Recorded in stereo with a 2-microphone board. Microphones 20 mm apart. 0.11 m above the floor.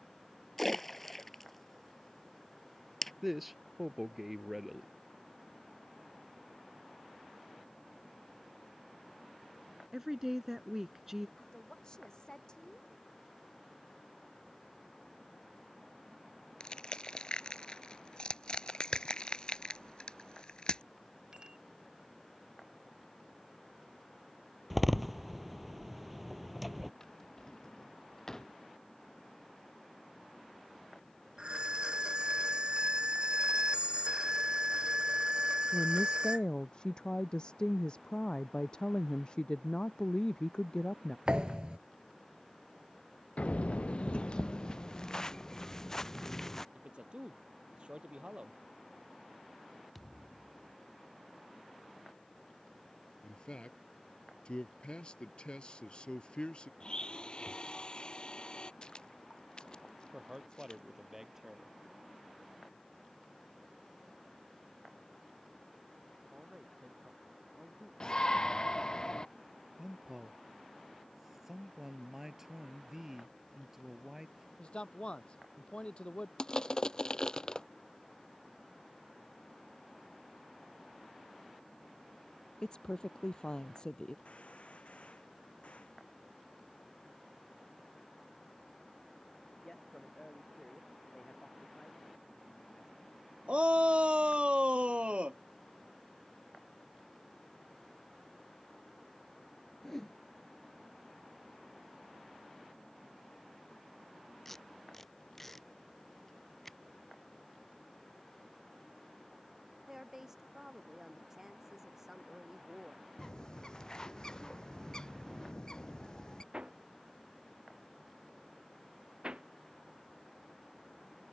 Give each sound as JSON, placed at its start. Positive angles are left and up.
{"t": 0.6, "sound": "a splash", "side_deg": 10}
{"t": 3.2, "sound": "a man speaking", "side_deg": -10}
{"t": 9.9, "sound": "a woman speaking", "side_deg": -20}
{"t": 11.4, "sound": "a woman speaking", "side_deg": 40}
{"t": 16.6, "sound": "crushing", "side_deg": 50}
{"t": 21.3, "sound": "a bicycle bell", "side_deg": -40}
{"t": 24.7, "sound": "a door slam", "side_deg": 0}
{"t": 27.0, "sound": "a drawer", "side_deg": 25}
{"t": 31.4, "sound": "a violin", "side_deg": -45}
{"t": 35.7, "sound": "a woman speaking", "side_deg": 45}
{"t": 41.3, "sound": "a thud", "side_deg": -50}
{"t": 43.4, "sound": "footsteps", "side_deg": 80}
{"t": 46.8, "sound": "a man speaking", "side_deg": -60}
{"t": 50.0, "sound": "a thud", "side_deg": 5}
{"t": 53.2, "sound": "a man speaking", "side_deg": 55}
{"t": 56.8, "sound": "a blender", "side_deg": 45}
{"t": 58.8, "sound": "footsteps", "side_deg": 40}
{"t": 60.1, "sound": "a man speaking", "side_deg": -20}
{"t": 66.3, "sound": "a woman speaking", "side_deg": -25}
{"t": 68.0, "sound": "a shout", "side_deg": 35}
{"t": 69.8, "sound": "a man speaking", "side_deg": -20}
{"t": 74.6, "sound": "a man speaking", "side_deg": 55}
{"t": 76.4, "sound": "crushing", "side_deg": 45}
{"t": 82.6, "sound": "a woman speaking", "side_deg": 40}
{"t": 84.2, "sound": "a gunshot", "side_deg": 80}
{"t": 89.6, "sound": "a man speaking", "side_deg": 20}
{"t": 93.5, "sound": "a shout", "side_deg": -60}
{"t": 99.8, "sound": "a whoosh", "side_deg": 15}
{"t": 104.5, "sound": "tape being pulled", "side_deg": 15}
{"t": 109.9, "sound": "a woman speaking", "side_deg": -15}
{"t": 113.2, "sound": "a bird", "side_deg": 40}
{"t": 116.5, "sound": "hammering", "side_deg": -50}